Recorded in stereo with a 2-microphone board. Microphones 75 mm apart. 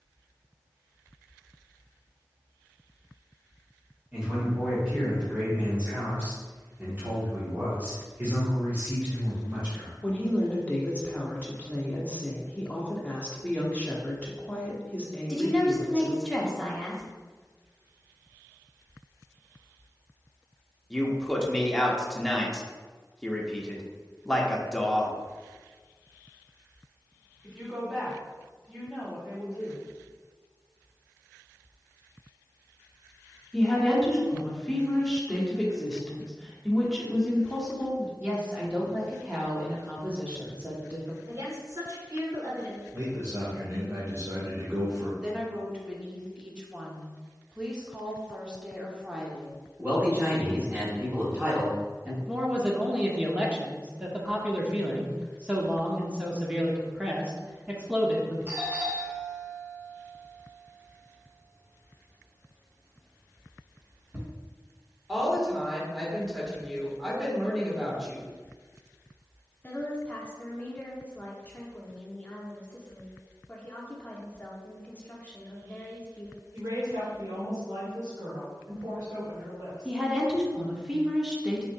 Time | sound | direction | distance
4.1 | a man speaking | 15° right (ahead or behind) | 1.9 m
10.0 | a woman speaking | 20° left (ahead or behind) | 0.8 m
15.3 | a woman speaking | centre (ahead or behind) | 0.8 m
20.9 | a man speaking | 10° left (ahead or behind) | 0.7 m
27.4 | a woman speaking | 15° right (ahead or behind) | 2.0 m
33.5 | a woman speaking | 5° left (ahead or behind) | 1.2 m
38.2 | a woman speaking | 20° right (ahead or behind) | 1.0 m
41.3 | a woman speaking | 45° right (ahead or behind) | 1.4 m
42.9 | a man speaking | 45° right (ahead or behind) | 1.0 m
45.2 | a woman speaking | 15° right (ahead or behind) | 0.9 m
49.8 | a man speaking | 20° right (ahead or behind) | 1.5 m
52.3 | a man speaking | 15° right (ahead or behind) | 0.7 m
58.5 | a doorbell | 30° right (ahead or behind) | 1.3 m
65.1 | a woman speaking | centre (ahead or behind) | 1.4 m
69.6 | a woman speaking | 20° left (ahead or behind) | 0.9 m
76.5 | a woman speaking | 50° right (ahead or behind) | 1.9 m
79.8 | a woman speaking | 10° right (ahead or behind) | 0.8 m